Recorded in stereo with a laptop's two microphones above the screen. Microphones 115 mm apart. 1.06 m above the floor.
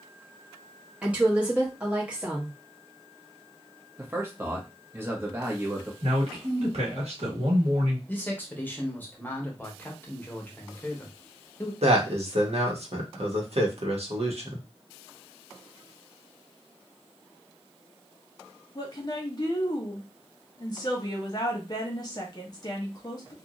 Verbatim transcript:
And to Elizabeth a like sum. The first thought is of the value of the... Now it came to pass that one morning... This expedition was commanded by Captain George Vancouver. That is the announcement of the fifth resolution. What can I do? And Sylvia was out of bed in a second, standing close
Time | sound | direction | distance
1.0 | a woman speaking | 10° right (ahead or behind) | 1.5 m
4.0 | a man speaking | 20° right (ahead or behind) | 1.3 m
6.0 | a man speaking | 75° right (ahead or behind) | 1.6 m
8.1 | a man speaking | 15° left (ahead or behind) | 0.8 m
11.8 | a man speaking | 70° right (ahead or behind) | 1.3 m
18.8 | a woman speaking | 35° left (ahead or behind) | 1.4 m